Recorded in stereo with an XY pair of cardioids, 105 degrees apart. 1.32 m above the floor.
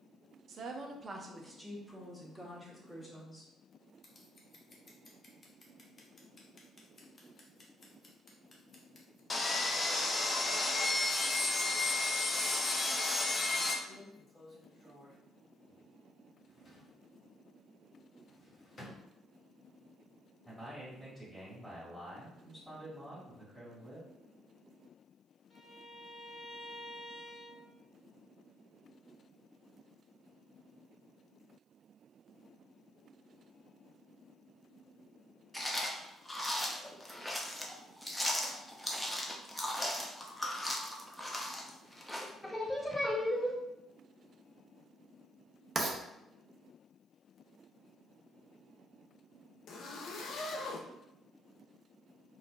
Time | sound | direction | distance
0.5 | a woman speaking | 65° right | 0.6 m
4.0 | scissors | 35° left | 0.8 m
9.3 | sawing | 30° left | 0.5 m
13.9 | a drawer | 40° left | 1.3 m
20.4 | a man speaking | 5° right | 2.0 m
25.5 | a violin | 30° left | 1.4 m
35.5 | chewing | 5° left | 0.6 m
42.4 | singing | 10° left | 0.6 m
45.8 | writing | 40° right | 0.6 m
49.7 | a zipper | 60° left | 0.6 m